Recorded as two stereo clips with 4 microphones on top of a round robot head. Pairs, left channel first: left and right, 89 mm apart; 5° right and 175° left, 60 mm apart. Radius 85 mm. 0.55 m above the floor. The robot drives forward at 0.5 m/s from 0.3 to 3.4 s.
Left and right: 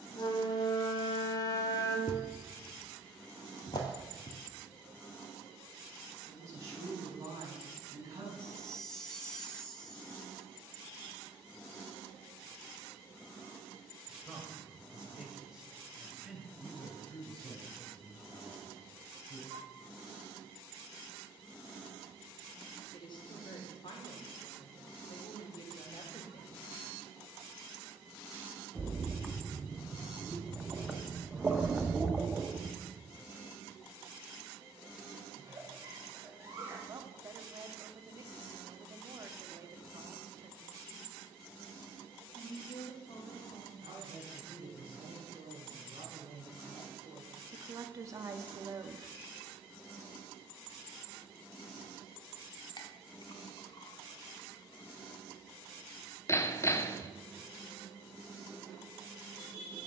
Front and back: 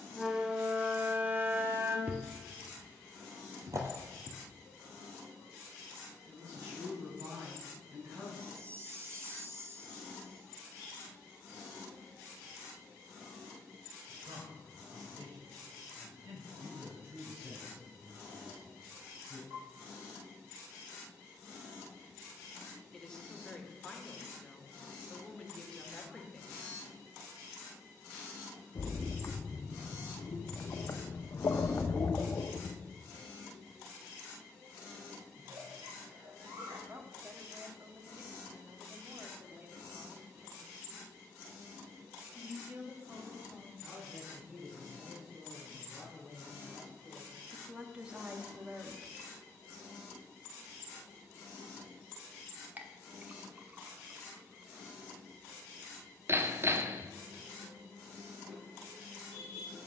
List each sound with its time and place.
0.1 s a flute: 95° left, 1.3 m; by 2.0 s 135° left, 1.6 m
2.1 s a thud: 110° left, 1.1 m; by 4.4 s 135° left, 1.5 m
6.3 s a woman speaking: 140° right, 4.5 m
8.4 s a chime: 170° left, 1.5 m
14.1 s a man speaking: 170° right, 2.5 m
16.5 s a man speaking: 115° left, 4 m
19.5 s a piano: 150° right, 3.5 m
22.9 s a woman speaking: 75° left, 1.8 m
28.8 s a splash: 10° right, 0.9 m
35.4 s a giggle: 140° right, 1.9 m
36.9 s a woman speaking: 135° right, 1.1 m
42.3 s a woman speaking: 120° left, 2.0 m
43.8 s a man speaking: 100° right, 3 m
47.5 s a woman speaking: 120° right, 0.7 m
52.8 s a clink: 115° left, 1.1 m
56.3 s hammering: 140° left, 0.7 m